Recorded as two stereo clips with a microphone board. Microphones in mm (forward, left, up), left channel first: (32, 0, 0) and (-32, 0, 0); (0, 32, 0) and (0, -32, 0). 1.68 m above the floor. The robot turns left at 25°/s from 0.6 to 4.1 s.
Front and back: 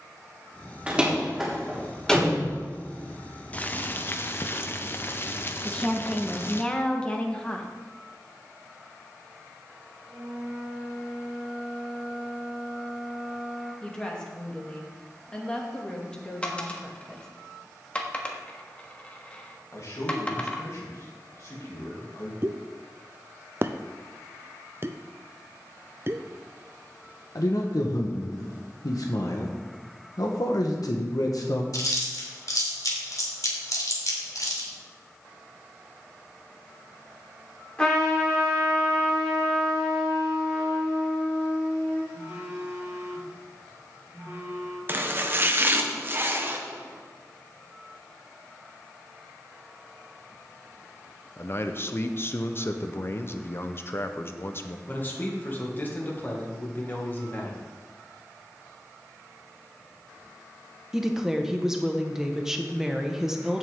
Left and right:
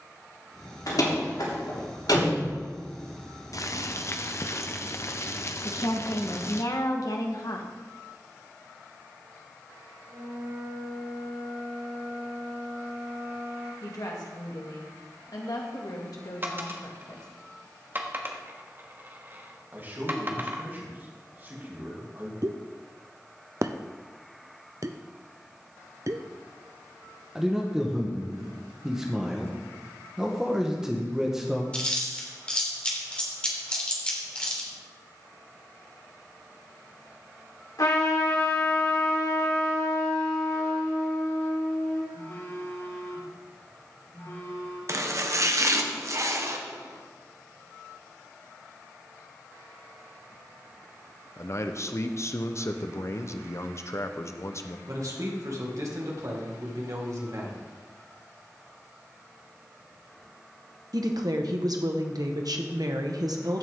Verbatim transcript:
The champagne was now getting hot. He dressed moodily and left the room to go down to breakfast. I showed them descriptions. Secure. I... I do not feel hungry. He smiled. How far is it to Redstone? A night of sleep soon set the brains of Young's trappers once more. But a sweep for so distant a planet would be no easy matter. He declared he was willing David should marry his elder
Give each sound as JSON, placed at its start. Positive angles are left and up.
{"t": 0.9, "sound": "a door slam", "azimuth_deg": 110, "distance_m": 3.5}
{"t": 3.5, "sound": "boiling", "azimuth_deg": 65, "distance_m": 0.7}
{"t": 5.6, "sound": "a woman speaking", "azimuth_deg": 75, "distance_m": 1.2}
{"t": 10.1, "sound": "a flute", "azimuth_deg": -105, "distance_m": 2.5}
{"t": 13.8, "sound": "a woman speaking", "azimuth_deg": 75, "distance_m": 2.5}
{"t": 16.4, "sound": "a dropped coin", "azimuth_deg": -60, "distance_m": 1.2}
{"t": 19.7, "sound": "a man speaking", "azimuth_deg": -35, "distance_m": 3.0}
{"t": 22.4, "sound": "a pop", "azimuth_deg": -130, "distance_m": 0.5}
{"t": 27.4, "sound": "a man speaking", "azimuth_deg": -10, "distance_m": 1.2}
{"t": 31.7, "sound": "chewing", "azimuth_deg": 15, "distance_m": 2.5}
{"t": 37.8, "sound": "a trumpet", "azimuth_deg": 75, "distance_m": 3.5}
{"t": 42.1, "sound": "a phone buzzing", "azimuth_deg": 105, "distance_m": 4.5}
{"t": 44.9, "sound": "chopping", "azimuth_deg": -125, "distance_m": 0.9}
{"t": 51.4, "sound": "a man speaking", "azimuth_deg": 50, "distance_m": 0.8}
{"t": 54.9, "sound": "a man speaking", "azimuth_deg": -60, "distance_m": 2.0}
{"t": 60.9, "sound": "a woman speaking", "azimuth_deg": -100, "distance_m": 1.3}